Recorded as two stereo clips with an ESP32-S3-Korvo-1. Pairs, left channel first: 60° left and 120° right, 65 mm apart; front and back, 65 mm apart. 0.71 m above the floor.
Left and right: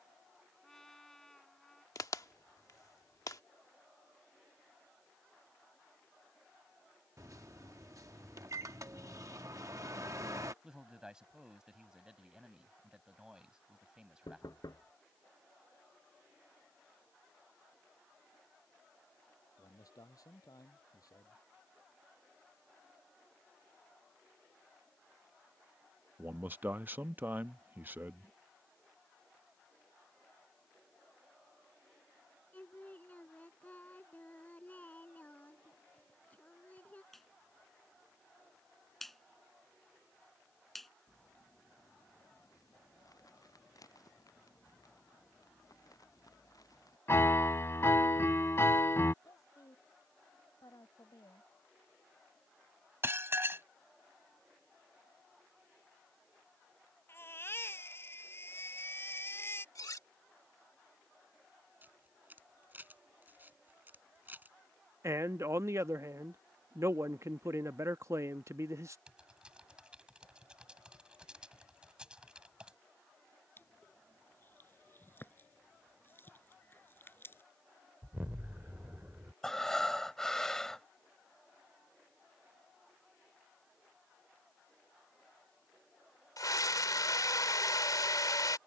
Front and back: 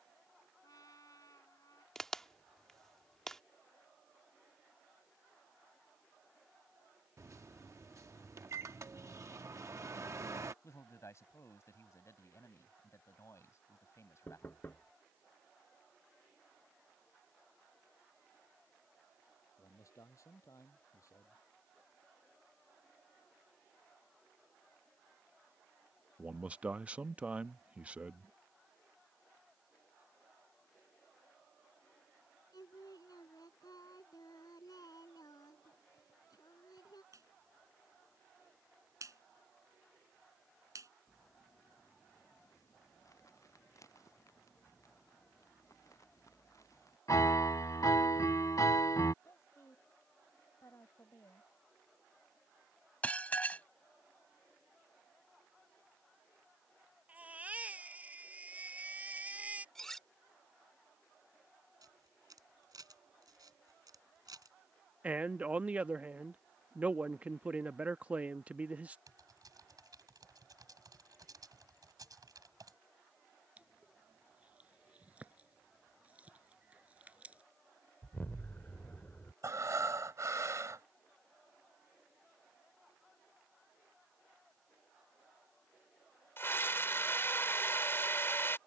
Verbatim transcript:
Little did I suppose that he was a deadly enemy, and that the noise was the famous rattle. "One must die sometime," he said. "One must die sometime," he said. And, on the other hand, no one can put in a better claim to be the his-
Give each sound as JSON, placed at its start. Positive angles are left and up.
{"t": 0.6, "sound": "a trumpet", "azimuth_deg": -20}
{"t": 1.9, "sound": "a crack", "azimuth_deg": 80}
{"t": 7.2, "sound": "a microwave", "azimuth_deg": -145}
{"t": 10.6, "sound": "a man speaking", "azimuth_deg": -40}
{"t": 14.3, "sound": "knocking", "azimuth_deg": 60}
{"t": 19.6, "sound": "a man speaking", "azimuth_deg": 35}
{"t": 26.2, "sound": "a man speaking", "azimuth_deg": -130}
{"t": 32.5, "sound": "singing", "azimuth_deg": -5}
{"t": 37.1, "sound": "a clap", "azimuth_deg": 150}
{"t": 41.1, "sound": "crumpling", "azimuth_deg": 35}
{"t": 47.1, "sound": "a piano", "azimuth_deg": 20}
{"t": 49.2, "sound": "a woman speaking", "azimuth_deg": 40}
{"t": 53.0, "sound": "dishes clattering", "azimuth_deg": -70}
{"t": 57.1, "sound": "a baby crying", "azimuth_deg": 115}
{"t": 59.8, "sound": "cutlery clinking", "azimuth_deg": 85}
{"t": 61.8, "sound": "a camera shutter", "azimuth_deg": 180}
{"t": 65.0, "sound": "a man speaking", "azimuth_deg": -115}
{"t": 69.1, "sound": "typing on a keyboard", "azimuth_deg": 165}
{"t": 73.6, "sound": "crushing", "azimuth_deg": 115}
{"t": 78.0, "sound": "an explosion", "azimuth_deg": -60}
{"t": 79.4, "sound": "breathing", "azimuth_deg": 145}
{"t": 86.4, "sound": "a scream", "azimuth_deg": 50}